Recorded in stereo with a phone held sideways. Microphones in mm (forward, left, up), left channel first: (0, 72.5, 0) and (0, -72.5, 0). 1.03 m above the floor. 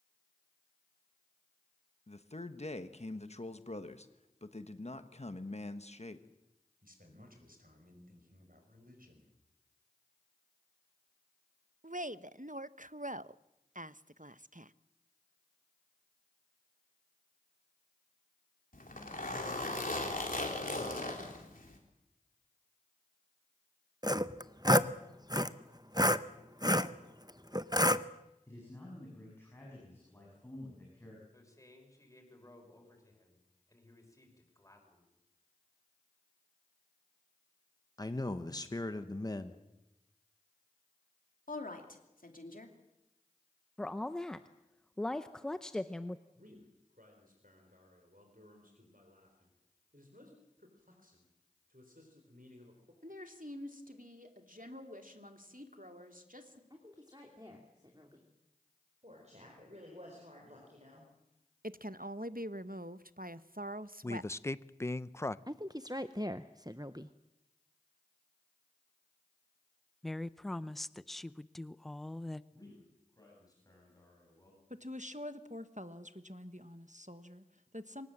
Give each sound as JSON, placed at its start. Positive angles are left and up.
{"t": 2.1, "sound": "a man speaking", "side_deg": 50, "distance_m": 1.3}
{"t": 6.8, "sound": "a man speaking", "side_deg": -85, "distance_m": 5.5}
{"t": 11.8, "sound": "a woman speaking", "side_deg": -65, "distance_m": 0.6}
{"t": 18.7, "sound": "a zipper", "side_deg": 70, "distance_m": 3.5}
{"t": 24.0, "sound": "sawing", "side_deg": -30, "distance_m": 0.6}
{"t": 28.5, "sound": "a man speaking", "side_deg": 15, "distance_m": 6.5}
{"t": 31.3, "sound": "a man speaking", "side_deg": 20, "distance_m": 5.5}
{"t": 38.0, "sound": "a man speaking", "side_deg": 25, "distance_m": 1.1}
{"t": 41.5, "sound": "a woman speaking", "side_deg": 75, "distance_m": 3.0}
{"t": 43.8, "sound": "a woman speaking", "side_deg": 5, "distance_m": 0.6}
{"t": 46.4, "sound": "a man speaking", "side_deg": -75, "distance_m": 4.0}
{"t": 53.0, "sound": "a woman speaking", "side_deg": -70, "distance_m": 2.5}
{"t": 56.7, "sound": "a woman speaking", "side_deg": -30, "distance_m": 3.0}
{"t": 59.0, "sound": "a woman speaking", "side_deg": -50, "distance_m": 4.5}
{"t": 61.6, "sound": "a woman speaking", "side_deg": -85, "distance_m": 0.7}
{"t": 64.0, "sound": "a man speaking", "side_deg": 20, "distance_m": 0.6}
{"t": 65.5, "sound": "a woman speaking", "side_deg": -25, "distance_m": 0.6}
{"t": 70.0, "sound": "a woman speaking", "side_deg": 0, "distance_m": 0.6}
{"t": 72.5, "sound": "a man speaking", "side_deg": 25, "distance_m": 8.0}
{"t": 74.7, "sound": "a woman speaking", "side_deg": -55, "distance_m": 1.2}